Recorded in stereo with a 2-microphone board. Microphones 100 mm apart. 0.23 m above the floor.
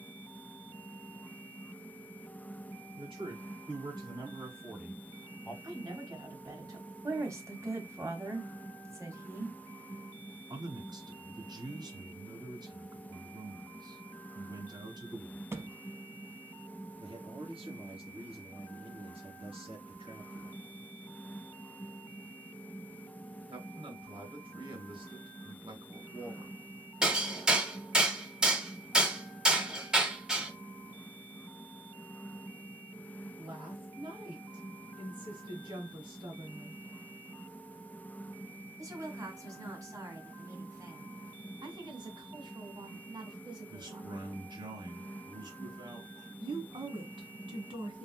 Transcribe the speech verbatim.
The Truth, who works the number of forty. I'll I never get out of bed until... Where is the good father? Said he. On the next day, the Jews made another attack upon the Romans and went out to the war. They had already surmised the reason why the Indians had thus set the trap for them. Captain and Private re-enlisted in Black Hawk Water. Last night, insisted Jumper stubbornly. Mister Wilcox was not sorry that the meeting failed. I think it is a cultural one, not a physical one. This brown giant was without. You owe it to Dorothy.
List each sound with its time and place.
3.0 s a man speaking: 60° right (ahead or behind), 3 m; by 5.5 s 20° left (ahead or behind), 1.5 m
5.6 s a woman speaking: 40° right (ahead or behind), 1.5 m
7.0 s a woman speaking: 30° right (ahead or behind), 1.2 m
10.5 s a man speaking: 45° right (ahead or behind), 1.5 m
15.5 s a thud: 25° right (ahead or behind), 0.5 m
17.0 s a man speaking: 65° right (ahead or behind), 2.5 m
23.5 s a man speaking: 60° right (ahead or behind), 2.5 m
27.0 s hammering: 5° right (ahead or behind), 1.1 m
33.4 s a woman speaking: 45° right (ahead or behind), 2.5 m
38.8 s a woman speaking: 35° right (ahead or behind), 1.8 m
41.6 s a woman speaking: 50° right (ahead or behind), 1.9 m
43.7 s a man speaking: 50° right (ahead or behind), 2.5 m
46.4 s a woman speaking: 55° right (ahead or behind), 1.9 m